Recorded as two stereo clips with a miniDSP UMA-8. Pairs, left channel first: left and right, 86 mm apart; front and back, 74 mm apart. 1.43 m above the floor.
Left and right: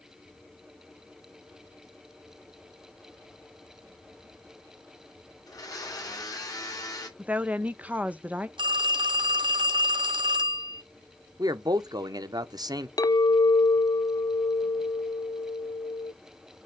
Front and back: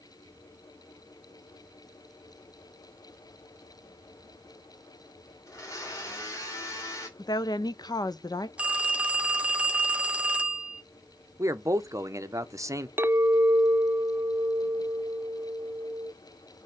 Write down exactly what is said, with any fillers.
Without any cause that I... We are both going at about the same...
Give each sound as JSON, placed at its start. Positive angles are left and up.
{"t": 5.5, "sound": "a blender", "azimuth_deg": 45, "distance_m": 3.0}
{"t": 7.2, "sound": "a woman speaking", "azimuth_deg": -20, "distance_m": 0.7}
{"t": 8.6, "sound": "a phone ringing", "azimuth_deg": -105, "distance_m": 0.9}
{"t": 11.4, "sound": "a man speaking", "azimuth_deg": -130, "distance_m": 0.8}
{"t": 13.0, "sound": "a clink", "azimuth_deg": 125, "distance_m": 0.6}